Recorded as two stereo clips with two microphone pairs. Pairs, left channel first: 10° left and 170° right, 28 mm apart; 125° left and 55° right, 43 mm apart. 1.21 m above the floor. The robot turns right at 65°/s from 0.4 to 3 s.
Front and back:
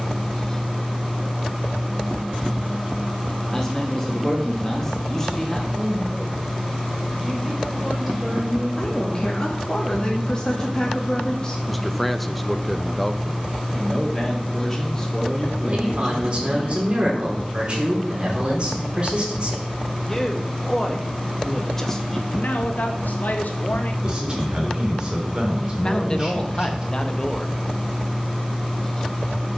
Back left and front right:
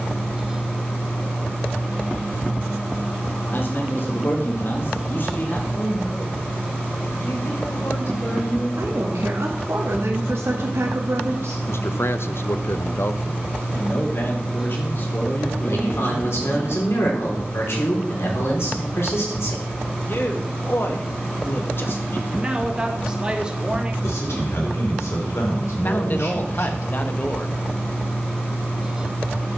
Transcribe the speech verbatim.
As members of the working class, you should be happy. Do you people want to burn you? I don't care. I'm toiling for such a pack of brothers. Mister Francis looked at him doubtfully. No bad fortune swallow you. Lady Fawn was known as a miracle of virtue, benevolence, and persistency. You, boy, you look just weak. Now without the slightest warning. The city had kings of bounds. Found an old hut without a door.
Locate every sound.
3.5 s a man speaking: 90° left, 2.5 m
5.7 s a woman speaking: 110° left, 5.5 m
8.8 s a woman speaking: 50° right, 2 m
11.7 s a man speaking: 100° left, 0.8 m
13.7 s a man speaking: 90° left, 3 m
15.7 s a man speaking: 140° left, 4 m
20.1 s a man speaking: 90° left, 1.9 m
22.3 s a man speaking: 15° left, 1.7 m
24.0 s a man speaking: 135° left, 3.5 m
25.8 s a man speaking: 75° left, 1.2 m